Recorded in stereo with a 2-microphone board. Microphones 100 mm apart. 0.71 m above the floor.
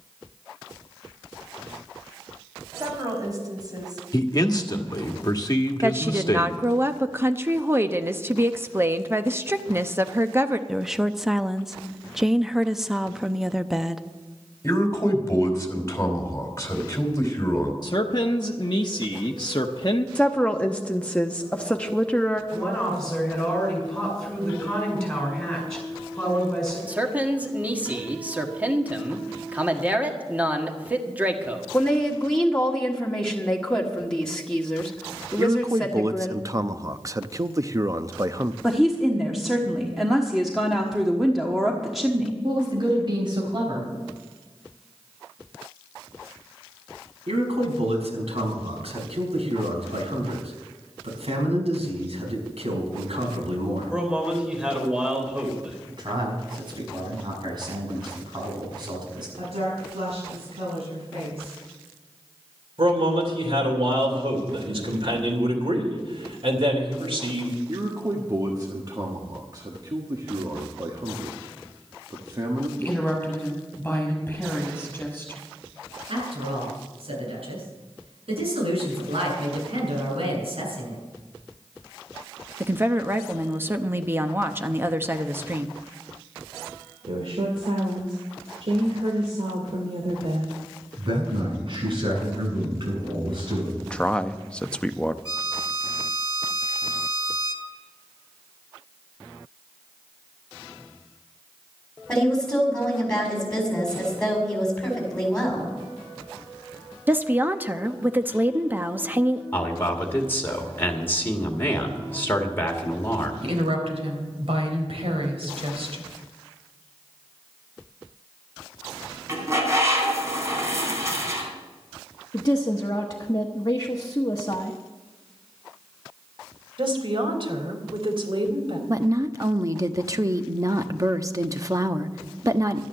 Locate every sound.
2.8 s a woman speaking: 30° right (ahead or behind), 4.5 m; by 4.0 s 40° right (ahead or behind), 5 m
4.1 s a man speaking: 40° left (ahead or behind), 1.3 m
5.8 s a woman speaking: 25° right (ahead or behind), 0.6 m
10.7 s a woman speaking: 5° right (ahead or behind), 0.6 m
14.6 s a man speaking: 25° left (ahead or behind), 3 m
17.8 s a man speaking: 45° left (ahead or behind), 0.8 m
20.1 s a woman speaking: 10° left (ahead or behind), 0.7 m
22.5 s a woman speaking: 5° left (ahead or behind), 6.5 m
26.9 s a man speaking: 15° right (ahead or behind), 1.6 m
31.7 s a woman speaking: 5° left (ahead or behind), 1.6 m
35.4 s a man speaking: 35° right (ahead or behind), 0.5 m
38.6 s a woman speaking: centre (ahead or behind), 1.2 m
42.4 s a woman speaking: 50° right (ahead or behind), 3 m
47.3 s a man speaking: 85° right, 4.5 m
53.9 s a man speaking: 10° right (ahead or behind), 3.5 m
55.9 s a man speaking: 45° right (ahead or behind), 6.5 m
59.4 s a woman speaking: 75° right (ahead or behind), 7 m
62.8 s a man speaking: 65° right (ahead or behind), 3 m
67.7 s a man speaking: 40° right (ahead or behind), 1.4 m
72.8 s a woman speaking: 20° left (ahead or behind), 6 m
76.1 s a man speaking: 70° right (ahead or behind), 7 m
82.6 s a woman speaking: 25° right (ahead or behind), 0.7 m
87.1 s a woman speaking: 75° right (ahead or behind), 2 m
91.0 s a man speaking: 50° right (ahead or behind), 8 m
93.8 s a man speaking: 10° left (ahead or behind), 0.5 m
95.2 s a violin: 35° left (ahead or behind), 1.3 m
102.1 s a woman speaking: 5° left (ahead or behind), 5.5 m
107.1 s a woman speaking: 20° right (ahead or behind), 0.7 m
109.5 s a man speaking: 20° left (ahead or behind), 2 m
113.4 s a woman speaking: 70° right (ahead or behind), 4 m
119.3 s a bird: 30° right (ahead or behind), 3.5 m
122.3 s a woman speaking: 35° left (ahead or behind), 1.1 m
126.8 s a woman speaking: 60° right (ahead or behind), 3 m
128.9 s a woman speaking: 35° right (ahead or behind), 0.8 m